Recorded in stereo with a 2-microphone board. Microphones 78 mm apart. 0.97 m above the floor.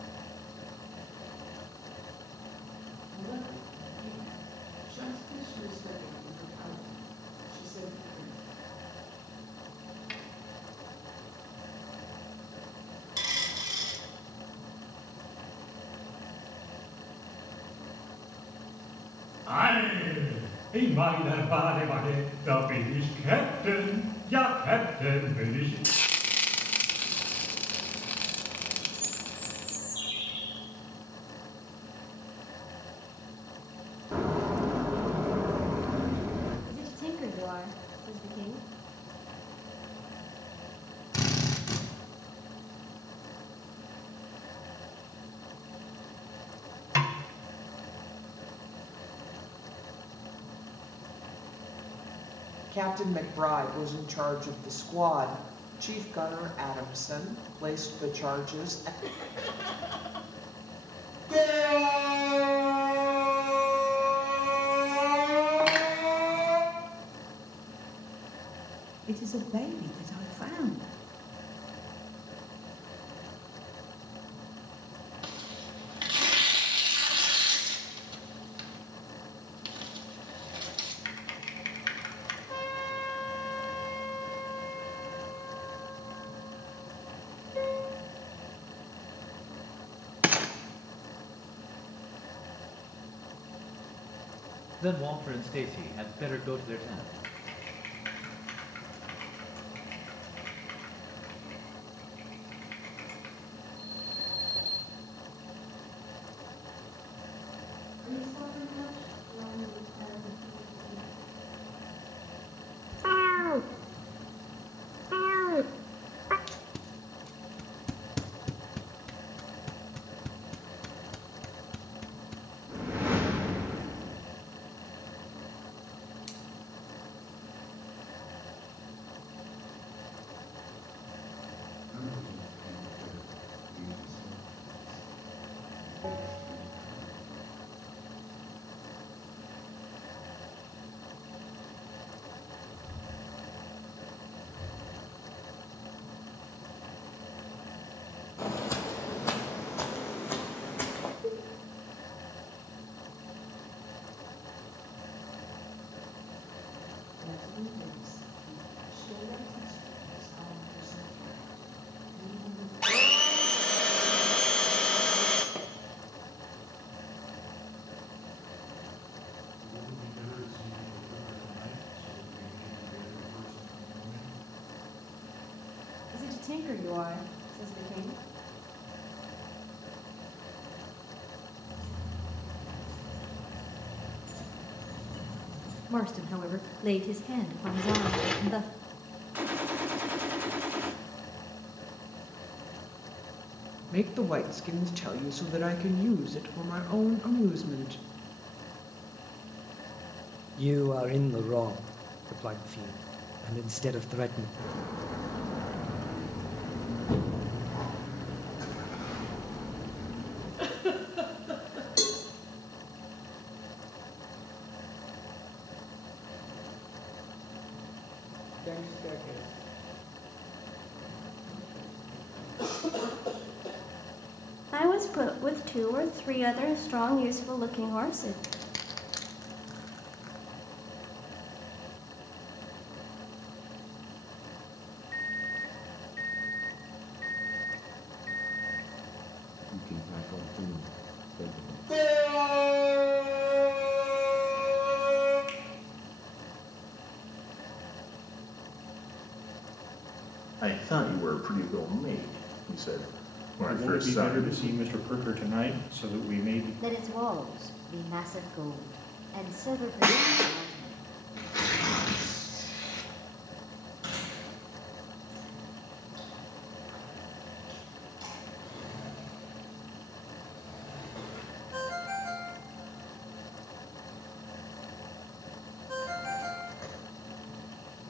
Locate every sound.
3.1 s a woman speaking: 70° right (ahead or behind), 9 m
10.1 s a snare drum: 15° left (ahead or behind), 1.3 m
13.2 s a dropped coin: 55° right (ahead or behind), 1.1 m
19.5 s singing: 25° right (ahead or behind), 3 m
25.8 s frying: 20° left (ahead or behind), 0.6 m
28.8 s a bird: 60° left (ahead or behind), 6.5 m
34.1 s a door slam: 35° right (ahead or behind), 1.8 m
36.7 s a woman speaking: 15° right (ahead or behind), 1.5 m
41.1 s a drill: 50° left (ahead or behind), 1.1 m
47.0 s a snare drum: 45° right (ahead or behind), 1.1 m
52.7 s a woman speaking: 45° right (ahead or behind), 1.8 m
59.0 s laughter: 40° left (ahead or behind), 1.3 m
61.3 s a shout: 15° right (ahead or behind), 8.5 m
65.6 s cutlery clinking: 20° right (ahead or behind), 1.5 m
69.1 s a man speaking: 35° right (ahead or behind), 1.5 m
75.2 s tearing paper: 85° right, 1.1 m
81.0 s typing on a keyboard: 65° left (ahead or behind), 1.1 m
82.5 s a trumpet: 60° left (ahead or behind), 2.5 m
87.5 s a piano: 25° left (ahead or behind), 5.5 m
90.2 s a gunshot: 25° right (ahead or behind), 0.6 m
94.8 s a man speaking: 10° right (ahead or behind), 0.9 m
97.2 s typing on a keyboard: 30° left (ahead or behind), 2.5 m
103.8 s an alarm: 25° left (ahead or behind), 5 m
108.0 s a woman speaking: 35° right (ahead or behind), 7.5 m
112.9 s a cat meowing: 35° right (ahead or behind), 0.5 m
116.5 s tape being pulled: 5° left (ahead or behind), 0.6 m
122.7 s a whoosh: 35° right (ahead or behind), 4 m
126.3 s scissors: 5° left (ahead or behind), 1.7 m
131.9 s a man speaking: 50° right (ahead or behind), 9 m
136.0 s a bell: 40° right (ahead or behind), 0.9 m
142.7 s footsteps: 60° left (ahead or behind), 2.0 m; by 145.2 s 30° left (ahead or behind), 2.5 m
148.4 s footsteps: 45° left (ahead or behind), 1.2 m; by 151.1 s 25° left (ahead or behind), 2.5 m
151.2 s a cowbell: 50° right (ahead or behind), 4 m
157.2 s a woman speaking: 65° right (ahead or behind), 8 m
162.8 s a blender: 15° left (ahead or behind), 1.1 m
165.6 s a pop: centre (ahead or behind), 1.3 m
169.6 s a man speaking: 40° right (ahead or behind), 8.5 m
176.1 s a woman speaking: 45° right (ahead or behind), 2.0 m
181.6 s keys jangling: 70° left (ahead or behind), 6.5 m
185.9 s a woman speaking: 10° left (ahead or behind), 1.2 m
187.7 s a drawer: 10° left (ahead or behind), 0.6 m
189.3 s a gunshot: 25° right (ahead or behind), 0.7 m
193.9 s a woman speaking: centre (ahead or behind), 1.1 m
200.6 s a man speaking: 5° right (ahead or behind), 0.7 m
204.6 s a door slam: 55° left (ahead or behind), 6 m
210.6 s a giggle: 5° right (ahead or behind), 3 m
212.0 s a cowbell: 60° left (ahead or behind), 2 m
218.7 s footsteps: 25° left (ahead or behind), 1.0 m; by 222.5 s 30° left (ahead or behind), 5.5 m
222.6 s a cough: 80° left, 5.5 m
224.7 s a woman speaking: 30° left (ahead or behind), 1.1 m
228.4 s crushing: 50° left (ahead or behind), 0.5 m
235.1 s a microwave: 30° left (ahead or behind), 0.6 m
239.7 s a man speaking: 60° left (ahead or behind), 0.9 m
241.9 s a shout: centre (ahead or behind), 5 m
245.5 s a finger snap: 50° right (ahead or behind), 1.8 m
250.6 s a man speaking: 55° left (ahead or behind), 1.4 m
253.7 s a man speaking: 30° right (ahead or behind), 1.7 m
256.8 s a woman speaking: 55° right (ahead or behind), 1.3 m
260.0 s a drill: 35° right (ahead or behind), 1.3 m
261.3 s tearing paper: 55° left (ahead or behind), 1.4 m
264.0 s chewing: 70° right (ahead or behind), 6.5 m
268.6 s a drawer: 80° left, 3 m
271.7 s a ringtone: 30° right (ahead or behind), 1.9 m
276.8 s a clap: 45° left (ahead or behind), 6.5 m